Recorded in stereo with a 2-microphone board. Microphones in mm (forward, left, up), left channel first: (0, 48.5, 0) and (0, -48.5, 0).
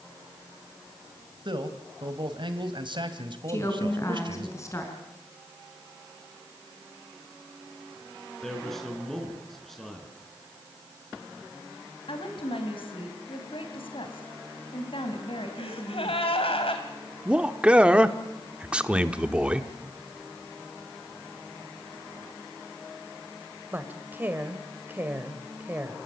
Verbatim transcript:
Still, though both Angles and Saxons called She opened themselves her eyes with a Christians, start. there were some moments of silence. I went to my new seat with great disgust and found it very inconvenient. Walker! exclaimed the boy. But care, care, care.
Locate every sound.
1.4 s a man speaking: 55° right (ahead or behind), 2.5 m
3.5 s a woman speaking: 30° left (ahead or behind), 5.5 m
8.4 s a man speaking: 5° left (ahead or behind), 5 m
12.1 s a woman speaking: 65° left (ahead or behind), 3.5 m
15.6 s a gasp: 70° left (ahead or behind), 3 m
17.2 s a man speaking: 10° right (ahead or behind), 1.2 m
23.7 s a woman speaking: 20° right (ahead or behind), 2.5 m